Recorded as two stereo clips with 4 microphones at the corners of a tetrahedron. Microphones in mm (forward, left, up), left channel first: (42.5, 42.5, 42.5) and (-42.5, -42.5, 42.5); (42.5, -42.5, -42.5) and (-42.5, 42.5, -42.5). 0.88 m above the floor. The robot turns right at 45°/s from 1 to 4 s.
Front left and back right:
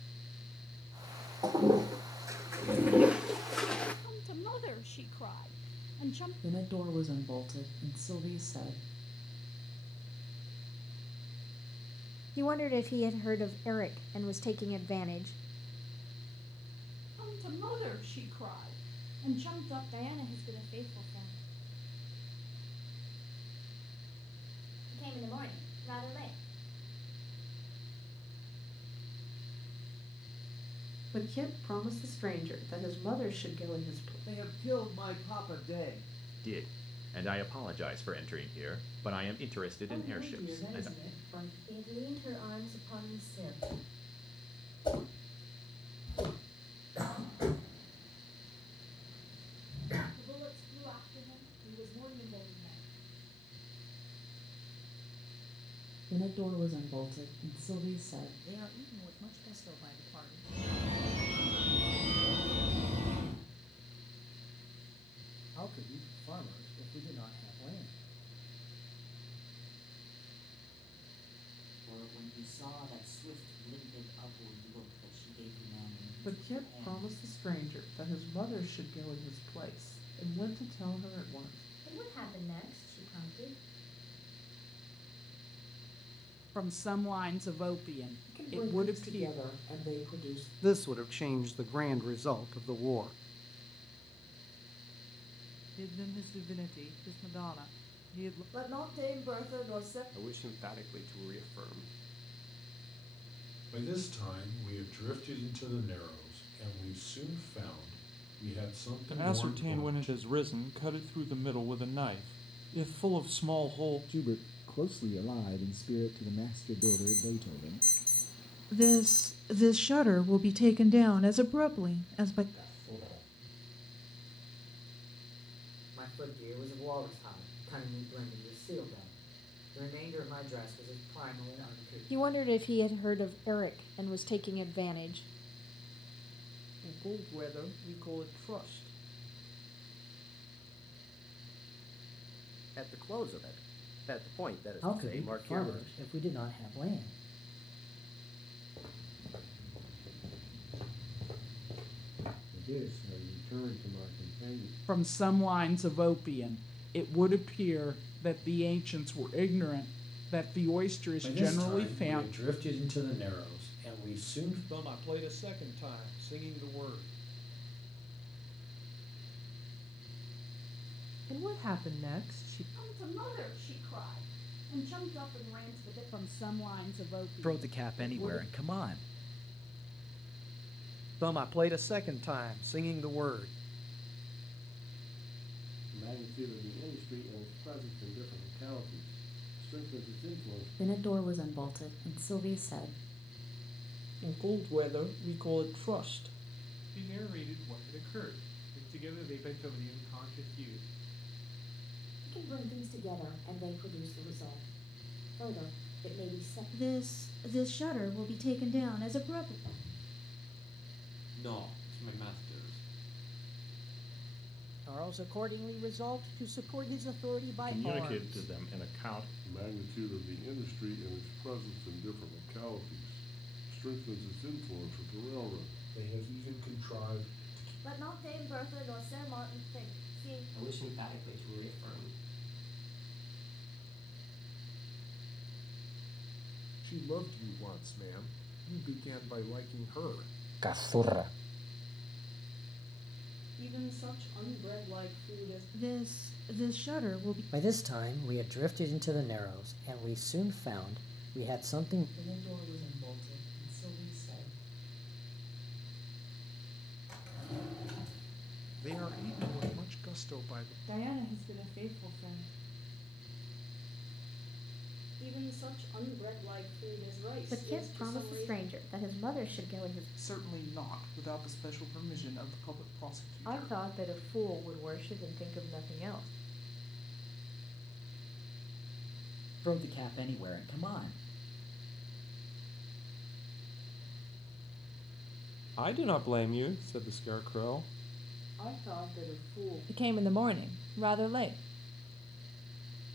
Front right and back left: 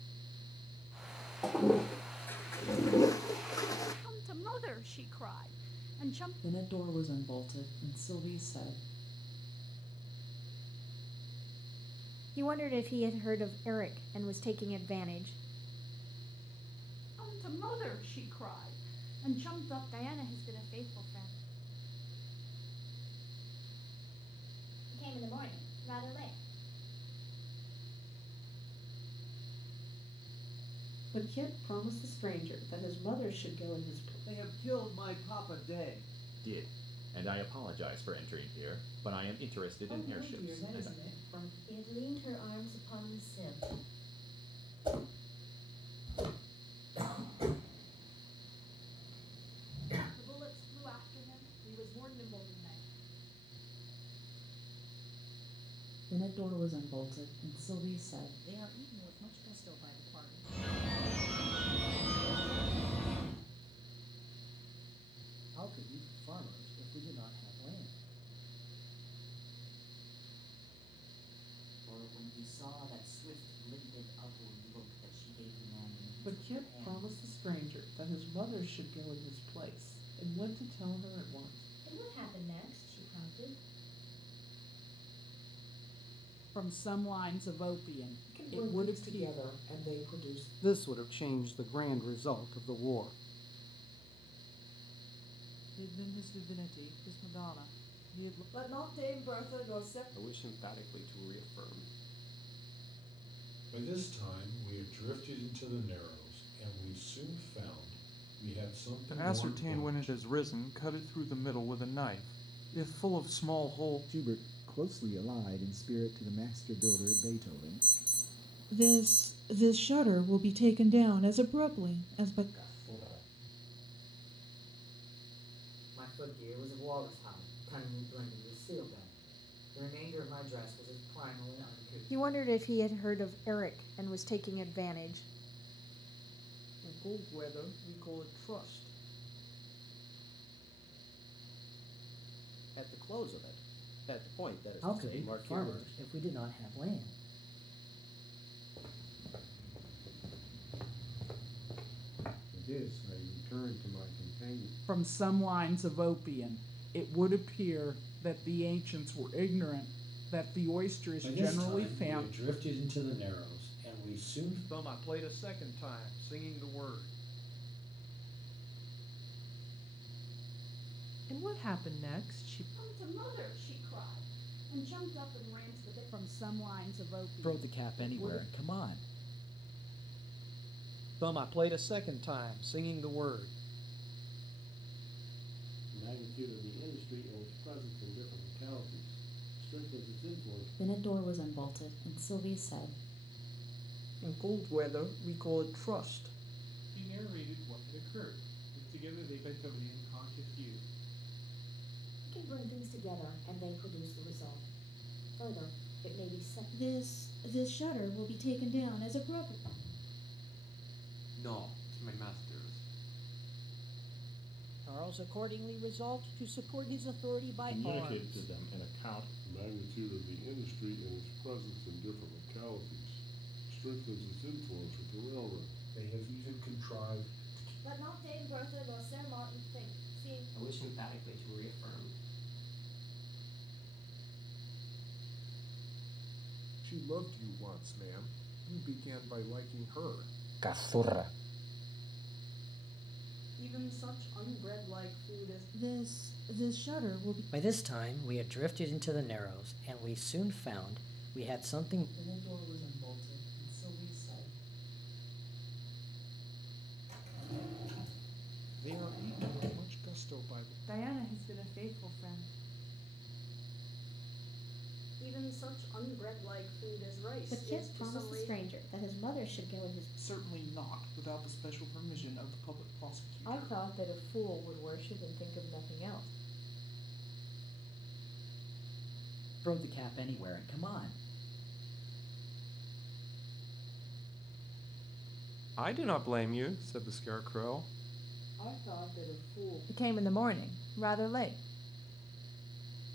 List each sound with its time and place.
1.4 s a toilet flushing: 140° right, 0.6 m; by 3.9 s 25° right, 0.6 m
4.0 s a woman speaking: 50° left, 0.5 m
6.4 s a woman speaking: 80° right, 1.2 m
12.4 s a woman speaking: 90° left, 0.5 m
17.2 s a woman speaking: 120° right, 1.7 m
19.9 s a woman speaking: 130° right, 1.3 m
24.9 s a woman speaking: 30° right, 3 m
31.1 s a woman speaking: 40° right, 2.0 m
34.3 s a man speaking: 5° right, 1.4 m
36.4 s a man speaking: 145° left, 0.7 m
39.9 s a woman speaking: 175° left, 4 m
41.7 s a woman speaking: 80° right, 4 m
43.6 s a whoosh: 95° left, 2.5 m
47.0 s a cough: 165° left, 4 m
50.2 s a woman speaking: 125° right, 2.5 m
56.1 s a woman speaking: 175° right, 1.4 m
58.4 s a man speaking: 170° left, 1.3 m
60.4 s a phone ringing: 130° right, 2.5 m
65.5 s a man speaking: 95° left, 1.6 m
71.9 s a man speaking: 175° right, 3.5 m
76.2 s a woman speaking: 105° left, 1.6 m
81.8 s a woman speaking: 115° left, 3 m
86.5 s a woman speaking: 50° right, 0.6 m
88.3 s a woman speaking: 15° right, 2.5 m
90.6 s a man speaking: 50° right, 0.6 m
95.8 s a woman speaking: 30° right, 0.8 m
98.5 s a woman speaking: 80° right, 2.5 m
100.1 s a man speaking: 70° right, 1.0 m
103.7 s a man speaking: 140° left, 3.5 m
109.1 s a man speaking: 100° right, 0.7 m
114.1 s a man speaking: 85° left, 0.5 m
116.8 s an alarm: 125° left, 0.6 m
118.7 s a woman speaking: 140° left, 0.6 m
122.5 s a man speaking: 160° right, 1.4 m
126.0 s a man speaking: 175° left, 4 m
132.1 s a woman speaking: 10° left, 0.6 m
136.8 s a woman speaking: 75° right, 1.0 m
142.8 s a man speaking: 30° right, 0.9 m
144.8 s a man speaking: 105° left, 1.0 m
148.8 s footsteps: 165° left, 1.8 m; by 152.4 s 115° right, 1.9 m
152.5 s a man speaking: 125° right, 1.3 m
154.9 s a woman speaking: 125° left, 0.6 m
161.2 s a man speaking: 135° left, 2.0 m
164.7 s a man speaking: 120° right, 1.2 m
171.3 s a woman speaking: 125° right, 0.8 m
172.8 s a woman speaking: 160° left, 2.5 m
176.1 s a woman speaking: 85° left, 0.5 m
177.4 s a man speaking: 50° right, 0.5 m
181.2 s a man speaking: 160° left, 0.6 m
185.9 s a man speaking: 160° left, 2 m
190.8 s a woman speaking: 25° right, 1.2 m
194.2 s a woman speaking: 165° right, 1.0 m
196.9 s a man speaking: 135° left, 1.7 m
202.3 s a woman speaking: 5° right, 2.5 m
206.7 s a woman speaking: 40° right, 1.4 m
209.7 s a cupboard door: 115° right, 2.5 m
211.3 s a man speaking: 15° left, 2.0 m
214.9 s a man speaking: 170° left, 0.6 m
217.6 s a man speaking: 45° right, 1.1 m
219.4 s a man speaking: 155° left, 1.9 m
225.9 s a man speaking: 175° right, 4 m
227.8 s a woman speaking: 125° left, 2.5 m
230.5 s a man speaking: 95° right, 3.5 m
236.8 s a man speaking: 95° left, 1.1 m
240.6 s a man speaking: 175° left, 0.6 m
243.6 s a woman speaking: 165° right, 3 m
245.7 s a woman speaking: 150° left, 0.9 m
247.5 s a man speaking: 140° right, 0.6 m
252.2 s a woman speaking: 175° right, 4 m
257.1 s a drawer: 140° left, 3 m
258.8 s a man speaking: 140° left, 0.8 m
260.9 s a woman speaking: 150° right, 1.2 m
265.2 s a woman speaking: 110° right, 2.5 m
267.5 s a woman speaking: 60° right, 1.3 m
270.2 s a woman speaking: 15° right, 1.6 m
273.4 s a woman speaking: 55° right, 1.4 m
279.6 s a man speaking: straight ahead, 1.3 m
285.8 s a man speaking: 40° left, 0.6 m
288.6 s a woman speaking: 55° right, 2.0 m
289.9 s a woman speaking: 100° right, 0.6 m